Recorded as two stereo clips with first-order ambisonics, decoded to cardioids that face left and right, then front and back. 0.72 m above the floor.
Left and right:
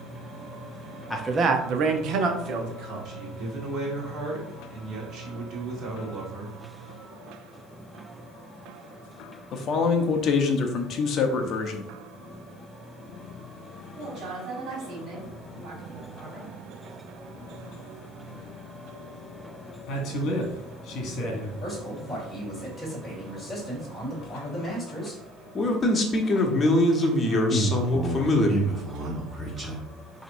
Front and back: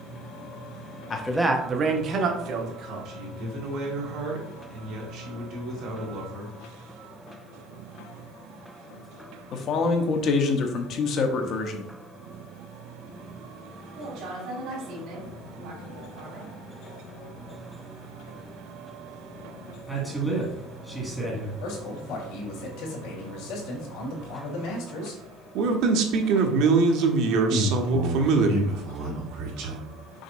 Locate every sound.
1.1 s a man speaking: 5° left, 0.6 m; by 3.1 s 130° right, 2.5 m
3.0 s a man speaking: 140° right, 1.9 m
9.5 s a man speaking: 45° left, 0.9 m
14.0 s a woman speaking: 135° right, 3 m
19.9 s a man speaking: 85° left, 1.5 m
21.6 s a man speaking: 5° left, 2.5 m
25.6 s a man speaking: 155° left, 1.1 m
27.5 s a man speaking: 175° right, 1.8 m